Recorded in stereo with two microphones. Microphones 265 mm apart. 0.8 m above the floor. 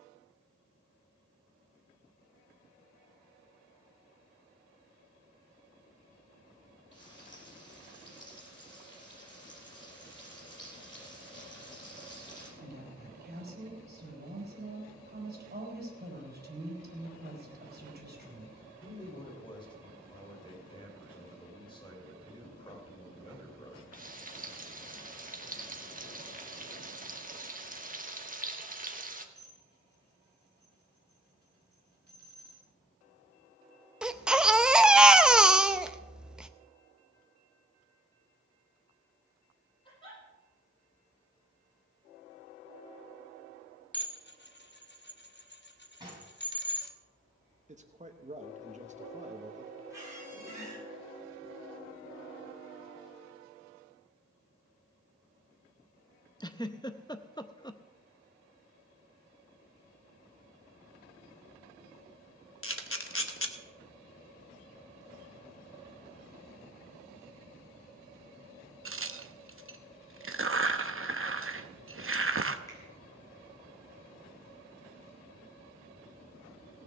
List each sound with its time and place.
6.9 s frying: 40° left (ahead or behind), 5 m
12.6 s a woman speaking: 35° right (ahead or behind), 4 m
18.8 s a man speaking: 15° left (ahead or behind), 3 m
23.9 s frying: 30° right (ahead or behind), 1.1 m
29.4 s dishes clattering: 35° left (ahead or behind), 5.5 m
34.0 s a baby crying: 5° right (ahead or behind), 0.5 m
39.9 s a giggle: 15° left (ahead or behind), 8 m
43.9 s dishes clattering: 40° left (ahead or behind), 1.1 m
46.0 s knocking: 15° right (ahead or behind), 4.5 m
47.7 s a man speaking: 25° right (ahead or behind), 1.1 m
49.9 s a squeak: 10° right (ahead or behind), 5.5 m
56.4 s a giggle: 15° left (ahead or behind), 0.5 m
62.6 s a camera shutter: 50° left (ahead or behind), 1.1 m
68.8 s a crack: 50° right (ahead or behind), 0.7 m
72.7 s a finger snap: 10° left (ahead or behind), 5 m